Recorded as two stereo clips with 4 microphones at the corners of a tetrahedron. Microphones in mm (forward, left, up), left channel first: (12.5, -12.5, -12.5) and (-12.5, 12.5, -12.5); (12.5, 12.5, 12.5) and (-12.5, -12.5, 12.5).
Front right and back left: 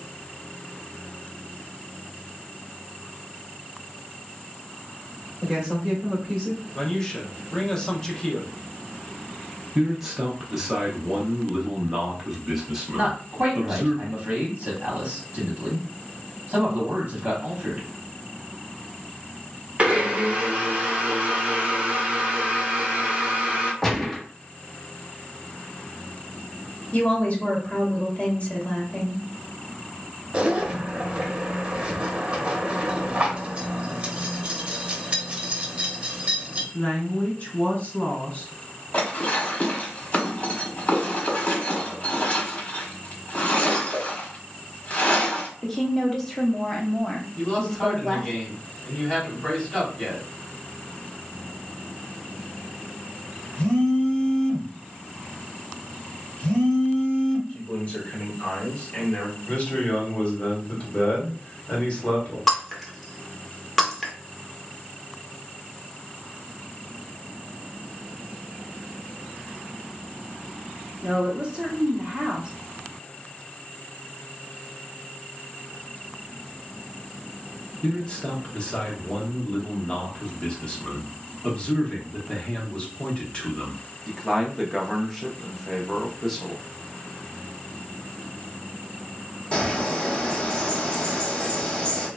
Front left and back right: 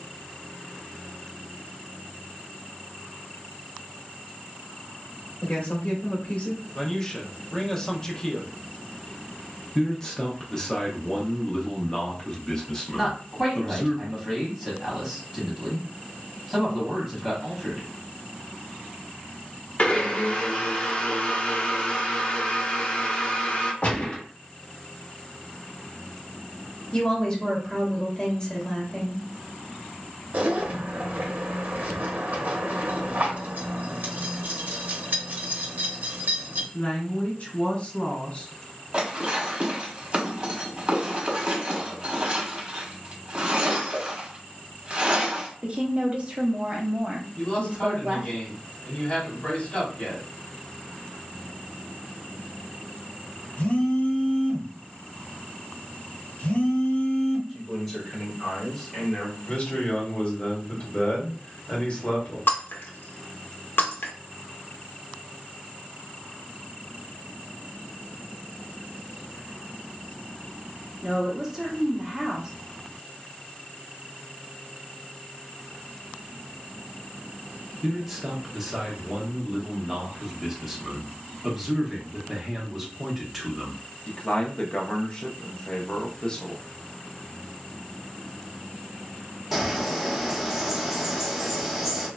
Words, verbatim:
Again, some people are pieces. Vanyusha, bring us some chiquillo. Spirit stopped beside one little knot of businessmen. Not quite Observe right, I'm afraid, said Alice timidly. Some of the words have got altered. You always were a proud little thing, said laughing. Language was lost. The king noticed her more and more. You lost heart in the game, and you haven't braced up yet. She blinks her cunning eyes, and there. Mister Young was then put to bed, and he slept well. No, it was certainly in the house. Spirit stopped beside one little knot of businessmen, observing that the hand was pointed to them. Declined the governorship in favor of Bissell.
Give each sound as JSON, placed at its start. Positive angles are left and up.
{"t": 5.4, "sound": "a woman speaking", "azimuth_deg": 55, "distance_m": 1.3}
{"t": 6.8, "sound": "a man speaking", "azimuth_deg": 0, "distance_m": 0.6}
{"t": 9.8, "sound": "a man speaking", "azimuth_deg": 75, "distance_m": 0.6}
{"t": 12.9, "sound": "a man speaking", "azimuth_deg": 140, "distance_m": 1.3}
{"t": 19.8, "sound": "a blender", "azimuth_deg": 85, "distance_m": 0.9}
{"t": 23.8, "sound": "a gunshot", "azimuth_deg": 40, "distance_m": 1.1}
{"t": 26.9, "sound": "a woman speaking", "azimuth_deg": -15, "distance_m": 1.1}
{"t": 30.3, "sound": "a zipper", "azimuth_deg": -165, "distance_m": 0.6}
{"t": 36.7, "sound": "a woman speaking", "azimuth_deg": 5, "distance_m": 1.5}
{"t": 38.9, "sound": "dishes clattering", "azimuth_deg": -85, "distance_m": 1.0}
{"t": 45.6, "sound": "a woman speaking", "azimuth_deg": -110, "distance_m": 0.7}
{"t": 47.4, "sound": "a man speaking", "azimuth_deg": 15, "distance_m": 1.5}
{"t": 53.6, "sound": "a phone buzzing", "azimuth_deg": 20, "distance_m": 1.1}
{"t": 57.5, "sound": "a man speaking", "azimuth_deg": -40, "distance_m": 1.2}
{"t": 59.5, "sound": "a man speaking", "azimuth_deg": 0, "distance_m": 1.3}
{"t": 62.5, "sound": "breaking glass", "azimuth_deg": 45, "distance_m": 0.6}
{"t": 71.0, "sound": "a woman speaking", "azimuth_deg": 160, "distance_m": 0.8}
{"t": 77.8, "sound": "a man speaking", "azimuth_deg": -55, "distance_m": 0.8}
{"t": 84.1, "sound": "a man speaking", "azimuth_deg": 35, "distance_m": 0.6}
{"t": 89.5, "sound": "a bird", "azimuth_deg": -65, "distance_m": 1.0}